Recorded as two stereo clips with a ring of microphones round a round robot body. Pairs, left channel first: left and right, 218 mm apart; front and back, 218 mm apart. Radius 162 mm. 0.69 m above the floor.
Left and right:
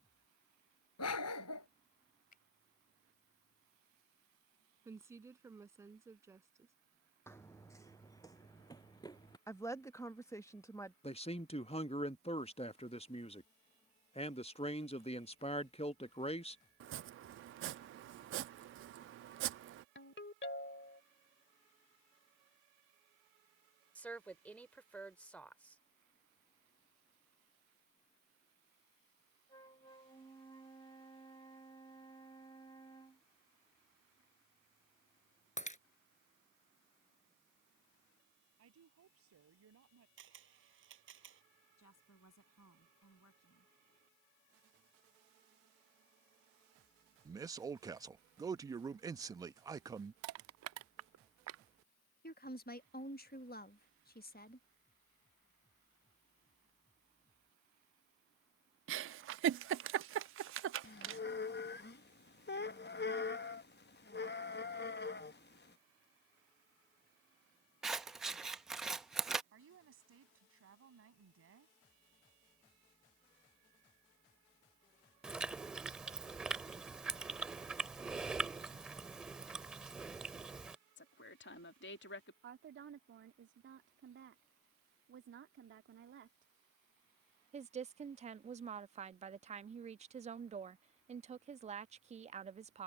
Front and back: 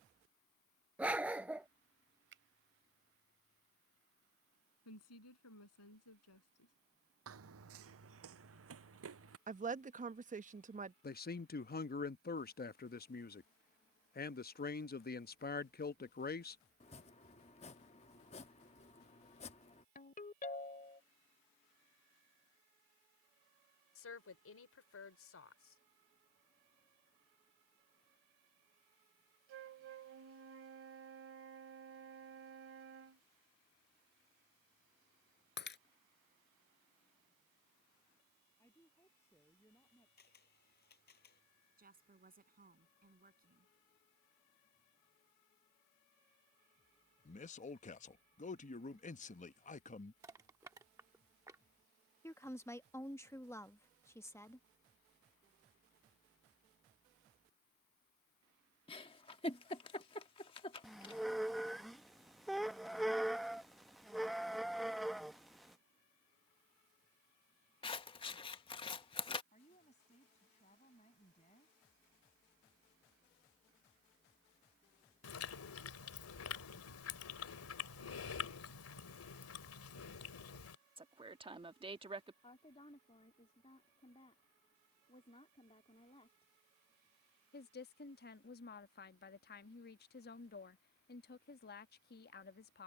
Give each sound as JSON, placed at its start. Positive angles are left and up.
{"t": 1.0, "sound": "a dog barking", "azimuth_deg": 95}
{"t": 2.3, "sound": "a finger snap", "azimuth_deg": 155}
{"t": 4.8, "sound": "a woman speaking", "azimuth_deg": -10}
{"t": 7.3, "sound": "running footsteps", "azimuth_deg": 175}
{"t": 9.5, "sound": "a woman speaking", "azimuth_deg": 160}
{"t": 11.0, "sound": "a man speaking", "azimuth_deg": 30}
{"t": 16.8, "sound": "chopping", "azimuth_deg": -65}
{"t": 19.9, "sound": "a ringtone", "azimuth_deg": 55}
{"t": 23.9, "sound": "a woman speaking", "azimuth_deg": 5}
{"t": 29.5, "sound": "a flute", "azimuth_deg": 165}
{"t": 35.6, "sound": "breaking glass", "azimuth_deg": 35}
{"t": 38.6, "sound": "a woman speaking", "azimuth_deg": -80}
{"t": 40.2, "sound": "a camera shutter", "azimuth_deg": -60}
{"t": 41.8, "sound": "a woman speaking", "azimuth_deg": 130}
{"t": 47.2, "sound": "a man speaking", "azimuth_deg": -25}
{"t": 50.2, "sound": "crushing", "azimuth_deg": -100}
{"t": 52.2, "sound": "a woman speaking", "azimuth_deg": 75}
{"t": 58.9, "sound": "a giggle", "azimuth_deg": -70}
{"t": 60.8, "sound": "a squeak", "azimuth_deg": 90}
{"t": 67.8, "sound": "scissors", "azimuth_deg": -5}
{"t": 69.5, "sound": "a woman speaking", "azimuth_deg": -70}
{"t": 75.2, "sound": "chewing", "azimuth_deg": -5}
{"t": 81.0, "sound": "a woman speaking", "azimuth_deg": 115}
{"t": 82.4, "sound": "a woman speaking", "azimuth_deg": -65}
{"t": 87.5, "sound": "a woman speaking", "azimuth_deg": -35}